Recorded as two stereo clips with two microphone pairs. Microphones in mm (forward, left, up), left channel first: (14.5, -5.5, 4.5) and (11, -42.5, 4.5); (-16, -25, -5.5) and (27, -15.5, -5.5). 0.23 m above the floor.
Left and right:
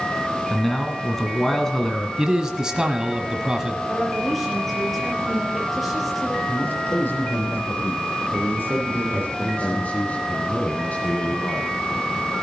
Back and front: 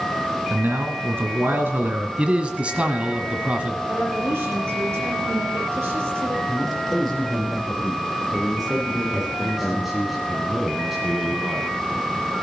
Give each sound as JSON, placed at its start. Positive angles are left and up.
{"t": 0.5, "sound": "a man speaking", "azimuth_deg": 5, "distance_m": 2.5}
{"t": 2.2, "sound": "a man speaking", "azimuth_deg": -35, "distance_m": 1.2}
{"t": 3.9, "sound": "a woman speaking", "azimuth_deg": -5, "distance_m": 5.5}
{"t": 6.5, "sound": "a man speaking", "azimuth_deg": 100, "distance_m": 4.0}
{"t": 9.1, "sound": "a man speaking", "azimuth_deg": 90, "distance_m": 1.5}